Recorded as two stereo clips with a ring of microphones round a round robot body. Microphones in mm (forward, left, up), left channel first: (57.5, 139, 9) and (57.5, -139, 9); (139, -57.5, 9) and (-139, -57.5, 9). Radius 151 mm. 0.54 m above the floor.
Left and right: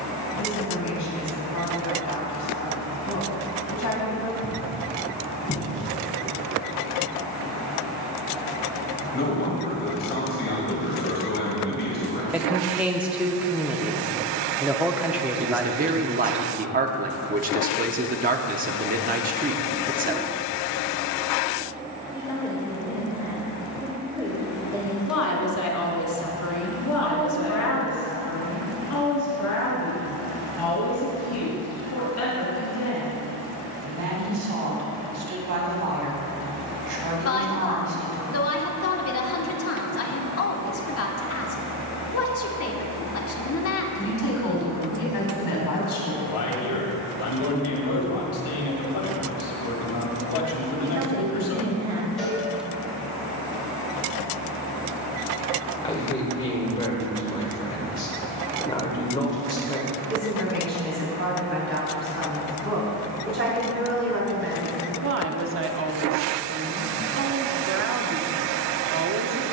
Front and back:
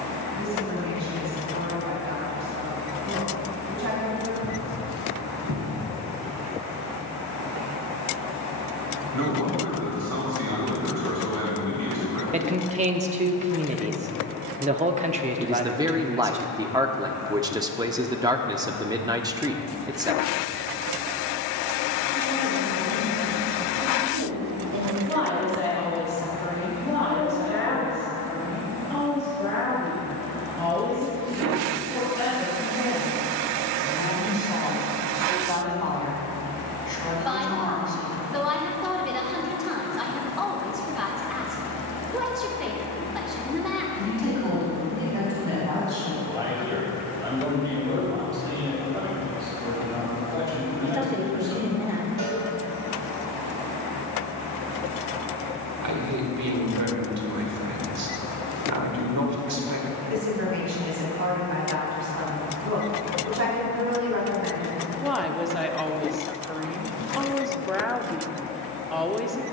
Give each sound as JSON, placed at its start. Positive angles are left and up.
{"t": 0.3, "sound": "a woman speaking", "azimuth_deg": 125, "distance_m": 3.0}
{"t": 4.4, "sound": "a thud", "azimuth_deg": 150, "distance_m": 2.0}
{"t": 9.1, "sound": "a man speaking", "azimuth_deg": 145, "distance_m": 3.0}
{"t": 12.3, "sound": "a man speaking", "azimuth_deg": -170, "distance_m": 0.6}
{"t": 15.4, "sound": "a man speaking", "azimuth_deg": -115, "distance_m": 0.7}
{"t": 22.1, "sound": "a woman speaking", "azimuth_deg": -170, "distance_m": 2.0}
{"t": 25.1, "sound": "a woman speaking", "azimuth_deg": 80, "distance_m": 2.5}
{"t": 26.8, "sound": "a woman speaking", "azimuth_deg": 80, "distance_m": 2.5}
{"t": 33.8, "sound": "a woman speaking", "azimuth_deg": -75, "distance_m": 3.5}
{"t": 37.2, "sound": "a woman speaking", "azimuth_deg": 90, "distance_m": 1.5}
{"t": 44.0, "sound": "a woman speaking", "azimuth_deg": 105, "distance_m": 3.5}
{"t": 46.2, "sound": "a man speaking", "azimuth_deg": 100, "distance_m": 2.5}
{"t": 50.8, "sound": "a woman speaking", "azimuth_deg": -100, "distance_m": 2.0}
{"t": 52.2, "sound": "a cowbell", "azimuth_deg": 180, "distance_m": 3.0}
{"t": 55.8, "sound": "a man speaking", "azimuth_deg": 165, "distance_m": 1.7}
{"t": 60.1, "sound": "a woman speaking", "azimuth_deg": -145, "distance_m": 3.5}
{"t": 65.0, "sound": "a woman speaking", "azimuth_deg": -90, "distance_m": 0.9}